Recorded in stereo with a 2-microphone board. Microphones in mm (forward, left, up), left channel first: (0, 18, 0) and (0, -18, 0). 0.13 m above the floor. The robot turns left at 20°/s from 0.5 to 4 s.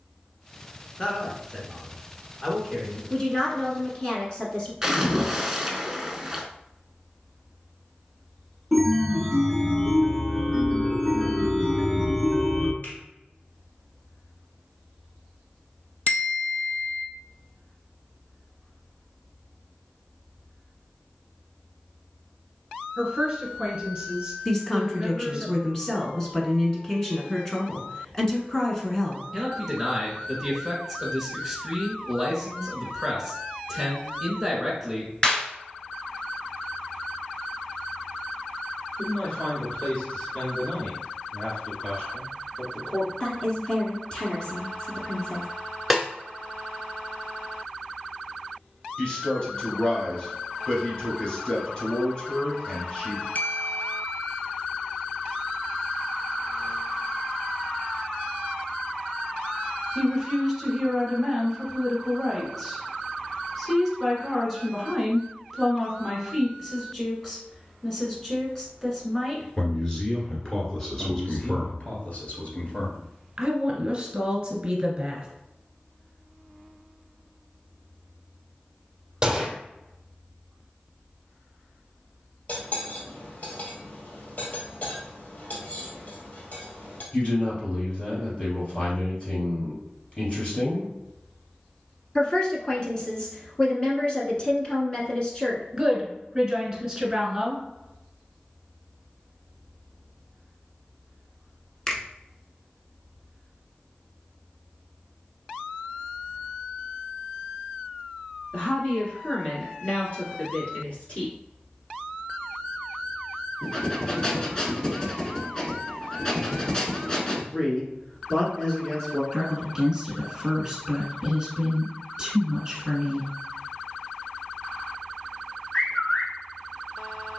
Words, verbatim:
"Not much," said Molly. "I will carry you." "We do not know the mechanics of this..." Her first acquaintances. These contradictions were themselves but an indication of her trouble, and her cry for help. It cannot be denied that the effects of this extreme license of the press tend indirectly. "Couldn't I find a place to spend the night?" asked Lukashka. "But the court..." "That is very tiresome," said the princess. She started to rise, but he took a step towards her and she... He refused to hear our demand for political rights. Seized by guards from behind, flung off my feet. "Missus Jukes, Missus Jukes, this might..." My museum hypothesis was confirmed. hypothesis was confirmed. "I want your stall to be the bath." You do not believe then that they will find anything interesting? Her first acquaintances were the members of the Tincombe Methodist Church. "Good," rejoined Mister Brownlow. The hobby of Herman now took the bit in his teeth. Three, but as against what... I fought against it at first, but it has been too much for me.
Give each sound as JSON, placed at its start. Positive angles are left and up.
{"t": 1.0, "sound": "a man speaking", "side_deg": 25, "distance_m": 1.4}
{"t": 3.1, "sound": "a woman speaking", "side_deg": 20, "distance_m": 1.1}
{"t": 4.8, "sound": "a splash", "side_deg": -10, "distance_m": 0.7}
{"t": 8.7, "sound": "a chime", "side_deg": 5, "distance_m": 0.6}
{"t": 12.8, "sound": "a finger snap", "side_deg": 50, "distance_m": 2.0}
{"t": 16.1, "sound": "a bell", "side_deg": 50, "distance_m": 1.0}
{"t": 23.0, "sound": "a woman speaking", "side_deg": -25, "distance_m": 1.3}
{"t": 24.4, "sound": "a woman speaking", "side_deg": 15, "distance_m": 1.1}
{"t": 29.3, "sound": "a man speaking", "side_deg": 0, "distance_m": 1.2}
{"t": 35.2, "sound": "a clap", "side_deg": 25, "distance_m": 1.5}
{"t": 39.0, "sound": "a man speaking", "side_deg": 35, "distance_m": 1.8}
{"t": 43.2, "sound": "a woman speaking", "side_deg": 25, "distance_m": 1.2}
{"t": 45.9, "sound": "a snare drum", "side_deg": -5, "distance_m": 0.8}
{"t": 49.0, "sound": "a man speaking", "side_deg": 25, "distance_m": 1.6}
{"t": 53.4, "sound": "a bell", "side_deg": 55, "distance_m": 0.6}
{"t": 60.0, "sound": "a woman speaking", "side_deg": 5, "distance_m": 1.4}
{"t": 66.6, "sound": "a woman speaking", "side_deg": 10, "distance_m": 1.4}
{"t": 69.6, "sound": "a man speaking", "side_deg": 20, "distance_m": 1.6}
{"t": 71.0, "sound": "a man speaking", "side_deg": 40, "distance_m": 1.7}
{"t": 73.4, "sound": "a woman speaking", "side_deg": -25, "distance_m": 1.3}
{"t": 79.2, "sound": "a gunshot", "side_deg": -20, "distance_m": 0.7}
{"t": 82.5, "sound": "cutlery clinking", "side_deg": 50, "distance_m": 1.6}
{"t": 87.1, "sound": "a man speaking", "side_deg": 35, "distance_m": 1.8}
{"t": 92.2, "sound": "a woman speaking", "side_deg": 25, "distance_m": 1.2}
{"t": 95.7, "sound": "a woman speaking", "side_deg": -15, "distance_m": 1.4}
{"t": 101.9, "sound": "a finger snap", "side_deg": 20, "distance_m": 0.9}
{"t": 108.5, "sound": "a woman speaking", "side_deg": 40, "distance_m": 1.9}
{"t": 113.6, "sound": "breathing", "side_deg": 25, "distance_m": 0.8}
{"t": 117.5, "sound": "a man speaking", "side_deg": 20, "distance_m": 1.6}
{"t": 119.3, "sound": "a woman speaking", "side_deg": -20, "distance_m": 1.3}
{"t": 125.7, "sound": "a bird", "side_deg": 15, "distance_m": 1.2}